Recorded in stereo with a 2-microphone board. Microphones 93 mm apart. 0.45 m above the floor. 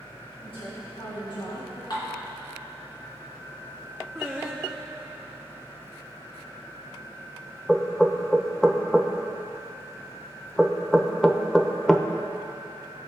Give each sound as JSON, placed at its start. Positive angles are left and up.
{"t": 0.4, "sound": "a woman speaking", "side_deg": 70, "distance_m": 3.5}
{"t": 1.9, "sound": "dishes clattering", "side_deg": 55, "distance_m": 4.0}
{"t": 4.2, "sound": "singing", "side_deg": -15, "distance_m": 2.5}
{"t": 7.7, "sound": "knocking", "side_deg": 0, "distance_m": 0.7}